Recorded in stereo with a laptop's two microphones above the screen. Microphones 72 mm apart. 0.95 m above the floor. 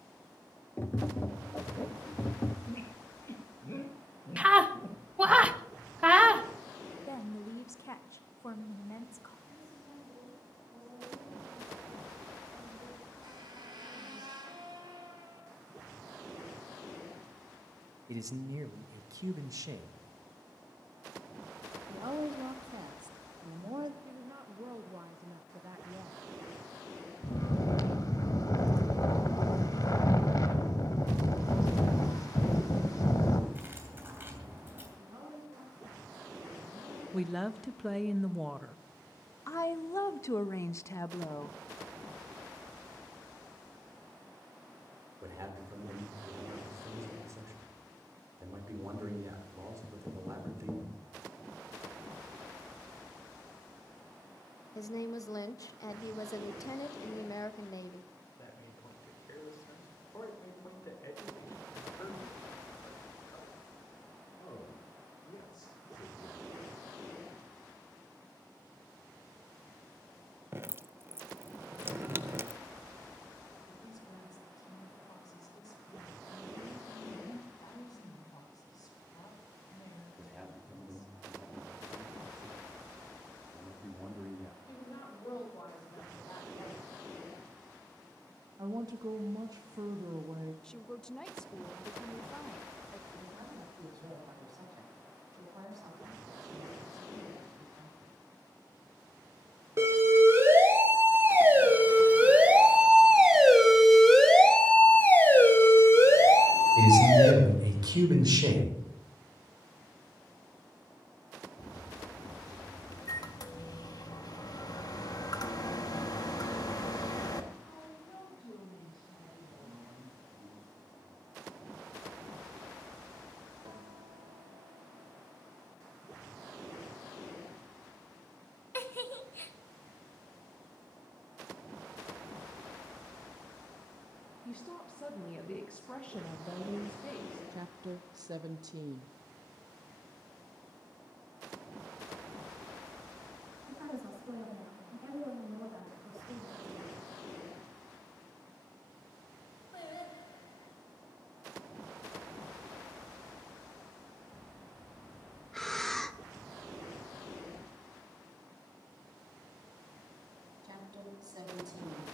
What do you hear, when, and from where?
0.8 s tapping: 30° left (ahead or behind), 0.6 m
2.7 s a squeak: 35° left (ahead or behind), 2 m
4.4 s a scream: 15° right (ahead or behind), 1.2 m
7.1 s a woman speaking: 40° left (ahead or behind), 1.0 m
9.4 s a woman speaking: 20° left (ahead or behind), 7 m
13.2 s a squeak: 85° right, 6 m
18.1 s a man speaking: 50° right (ahead or behind), 1.0 m
21.9 s a woman speaking: 70° right (ahead or behind), 1.4 m
24.1 s a woman speaking: 45° right (ahead or behind), 0.7 m
27.2 s snoring: 55° left (ahead or behind), 1.4 m
33.5 s cutlery clinking: 30° right (ahead or behind), 2.5 m
35.0 s a woman speaking: 60° right (ahead or behind), 8.5 m
37.1 s a woman speaking: centre (ahead or behind), 0.9 m
39.5 s a woman speaking: 40° left (ahead or behind), 0.7 m
45.2 s a man speaking: 45° right (ahead or behind), 3 m
49.8 s knocking: 10° left (ahead or behind), 1.1 m
54.8 s a woman speaking: 50° left (ahead or behind), 0.9 m
58.4 s a man speaking: 45° left (ahead or behind), 3 m
64.4 s a man speaking: 65° left (ahead or behind), 2.5 m
70.5 s dripping: 30° right (ahead or behind), 0.6 m
73.7 s a woman speaking: 60° left (ahead or behind), 3.5 m
80.2 s a man speaking: centre (ahead or behind), 2.5 m
84.7 s a woman speaking: 60° left (ahead or behind), 6.5 m
88.6 s a woman speaking: 55° right (ahead or behind), 1.1 m
90.6 s a woman speaking: 10° left (ahead or behind), 0.8 m
93.1 s a man speaking: 55° right (ahead or behind), 5.5 m
99.8 s a siren: 35° right (ahead or behind), 4 m; by 107.4 s 55° left (ahead or behind), 2.5 m
106.8 s a man speaking: 70° right (ahead or behind), 4 m
111.6 s a microwave: 55° left (ahead or behind), 1.3 m
117.6 s a woman speaking: 65° left (ahead or behind), 6.5 m
119.5 s a man speaking: 40° right (ahead or behind), 7.5 m
123.7 s a guitar: 80° right, 3.5 m
128.7 s a giggle: 35° left (ahead or behind), 1.1 m
134.4 s a woman speaking: 15° left (ahead or behind), 1.1 m
137.5 s a woman speaking: 60° right (ahead or behind), 0.6 m
143.7 s a woman speaking: 45° right (ahead or behind), 8.5 m
149.7 s singing: 75° left (ahead or behind), 2.5 m
154.3 s breathing: 5° left (ahead or behind), 0.5 m
160.6 s a woman speaking: 65° right (ahead or behind), 5.5 m